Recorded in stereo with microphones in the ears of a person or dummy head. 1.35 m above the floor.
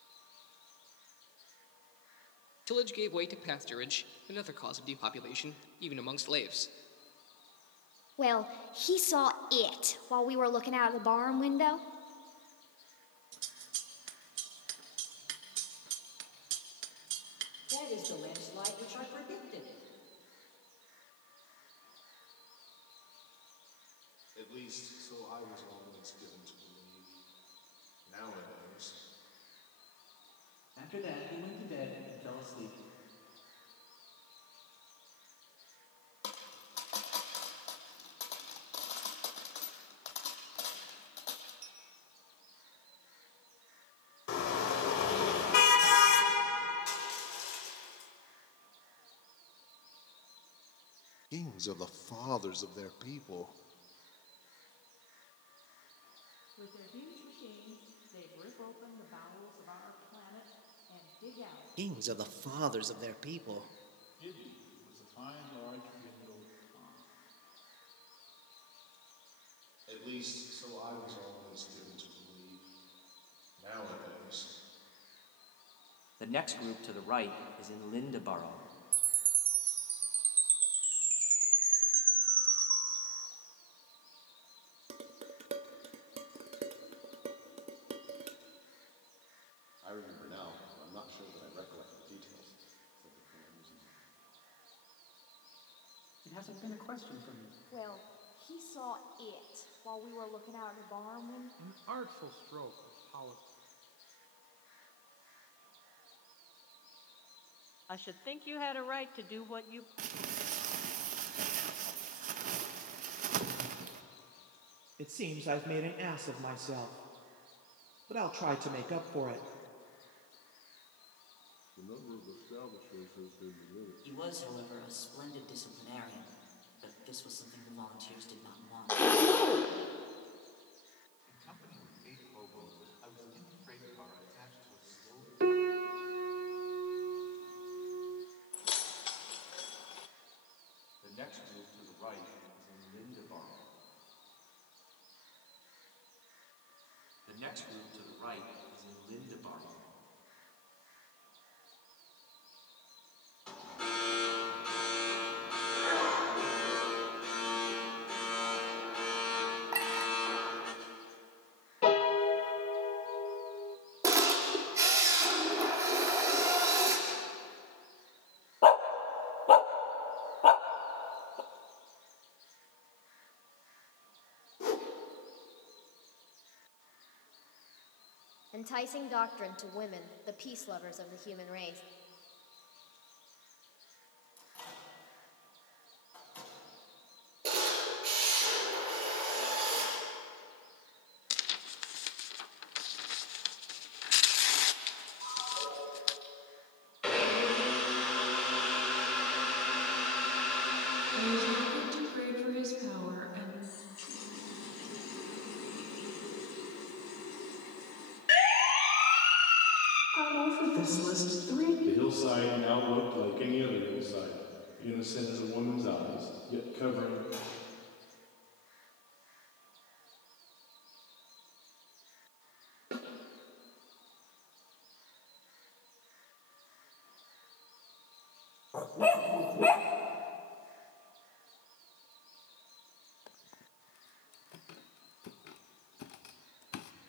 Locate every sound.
2.7 s a man speaking: 60° left (ahead or behind), 0.9 m
8.2 s a woman speaking: 50° left (ahead or behind), 0.8 m
13.3 s scissors: 60° right (ahead or behind), 0.9 m
17.7 s a man speaking: 55° left (ahead or behind), 5 m
24.4 s a man speaking: 50° left (ahead or behind), 5 m
30.8 s a man speaking: 65° left (ahead or behind), 3.5 m
36.2 s a dropped coin: 40° left (ahead or behind), 2.5 m
41.6 s a clink: 55° right (ahead or behind), 4 m
44.3 s a car horn: 55° left (ahead or behind), 3.5 m
46.9 s crushing: 50° left (ahead or behind), 4 m
51.3 s a man speaking: 25° left (ahead or behind), 0.6 m
56.6 s a woman speaking: 75° left (ahead or behind), 1.9 m
61.8 s a man speaking: 45° right (ahead or behind), 0.6 m
64.2 s a man speaking: 30° left (ahead or behind), 5.5 m
69.9 s a man speaking: 25° right (ahead or behind), 6 m
76.2 s a man speaking: 35° left (ahead or behind), 1.7 m
78.9 s a chime: 5° right (ahead or behind), 1.1 m
84.9 s dishes clattering: 30° right (ahead or behind), 0.7 m
89.8 s a man speaking: 30° right (ahead or behind), 3 m
96.2 s a man speaking: 20° left (ahead or behind), 2.5 m
97.7 s a woman speaking: 20° left (ahead or behind), 1.5 m
101.6 s a man speaking: 65° right (ahead or behind), 0.8 m
107.9 s a woman speaking: 10° left (ahead or behind), 0.6 m
110.0 s crumpling: 40° right (ahead or behind), 0.7 m
115.0 s a man speaking: 40° right (ahead or behind), 0.8 m
121.8 s a man speaking: 50° left (ahead or behind), 1.6 m
124.0 s a man speaking: 65° left (ahead or behind), 3.5 m
128.9 s a zipper: 15° left (ahead or behind), 1.5 m
131.3 s a man speaking: centre (ahead or behind), 7.5 m
135.4 s a piano: 45° right (ahead or behind), 0.8 m
138.5 s keys jangling: 25° left (ahead or behind), 0.5 m
141.0 s a man speaking: 30° left (ahead or behind), 5.5 m
147.3 s a man speaking: 85° right, 4 m
153.5 s an alarm: centre (ahead or behind), 4.5 m
159.7 s a clink: 15° right (ahead or behind), 2 m
161.8 s a piano: 40° left (ahead or behind), 0.8 m
164.0 s a camera shutter: 15° right (ahead or behind), 2.5 m
168.6 s a dog barking: 40° left (ahead or behind), 1.1 m
174.6 s a whoosh: 45° left (ahead or behind), 2 m
178.5 s a woman speaking: 40° left (ahead or behind), 1.3 m
184.4 s a microwave: 15° left (ahead or behind), 7.5 m
187.4 s a camera shutter: 30° right (ahead or behind), 9 m
191.3 s tearing paper: 65° left (ahead or behind), 0.9 m
195.2 s a ringtone: 35° right (ahead or behind), 9 m
197.0 s a blender: 10° left (ahead or behind), 7 m
201.2 s a woman speaking: 55° right (ahead or behind), 7.5 m
203.6 s a running tap: 85° left, 6 m
208.3 s a siren: 45° left (ahead or behind), 3 m; by 210.0 s 60° left (ahead or behind), 3.5 m
210.1 s a woman speaking: 15° left (ahead or behind), 5.5 m
211.8 s a man speaking: 65° left (ahead or behind), 3 m
217.3 s a gunshot: 20° left (ahead or behind), 5 m
222.9 s a snare drum: 55° right (ahead or behind), 5 m
228.7 s a dog barking: 10° left (ahead or behind), 1.6 m
233.3 s a squeak: 50° left (ahead or behind), 0.8 m